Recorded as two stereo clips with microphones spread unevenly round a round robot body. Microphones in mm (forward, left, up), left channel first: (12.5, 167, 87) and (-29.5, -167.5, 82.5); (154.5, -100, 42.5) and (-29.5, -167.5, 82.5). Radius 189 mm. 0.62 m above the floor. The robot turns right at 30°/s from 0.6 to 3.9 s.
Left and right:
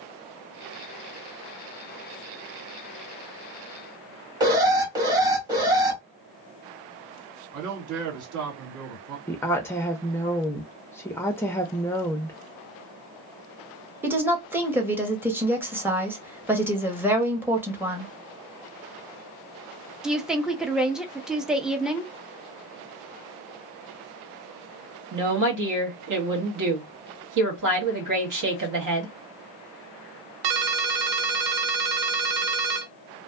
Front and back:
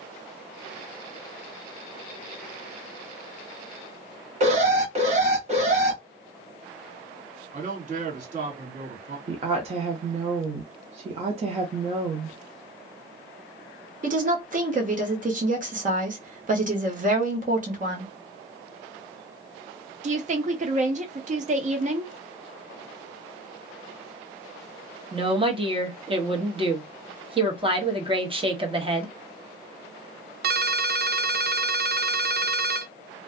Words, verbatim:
I don't dare to stop and build a fun. She ought to have known. She ought to have known. He does not think of it as a teaching exercise, but it is a very important one. Do you think we could arrange it for Tuesday evening? No, my dear, it wouldn't do, he replied with a grave shake of the head.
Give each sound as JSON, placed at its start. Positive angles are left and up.
{"t": 4.4, "sound": "an alarm", "azimuth_deg": -155, "distance_m": 1.8}
{"t": 7.5, "sound": "a man speaking", "azimuth_deg": -105, "distance_m": 2.0}
{"t": 9.3, "sound": "a woman speaking", "azimuth_deg": 160, "distance_m": 0.5}
{"t": 14.0, "sound": "a woman speaking", "azimuth_deg": -175, "distance_m": 1.0}
{"t": 20.0, "sound": "a woman speaking", "azimuth_deg": 180, "distance_m": 0.6}
{"t": 25.1, "sound": "a woman speaking", "azimuth_deg": -90, "distance_m": 1.2}
{"t": 30.4, "sound": "a ringtone", "azimuth_deg": -110, "distance_m": 0.5}